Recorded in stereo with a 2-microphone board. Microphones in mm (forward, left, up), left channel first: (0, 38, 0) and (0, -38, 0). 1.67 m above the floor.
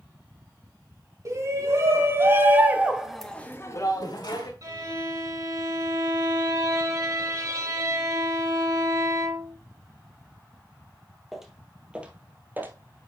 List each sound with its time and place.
1.2 s a shout: 45° right (ahead or behind), 4 m; by 4.5 s 75° left (ahead or behind), 2 m
4.6 s a violin: 45° right (ahead or behind), 2.5 m
11.3 s footsteps: centre (ahead or behind), 2 m; by 13.1 s 35° right (ahead or behind), 2.5 m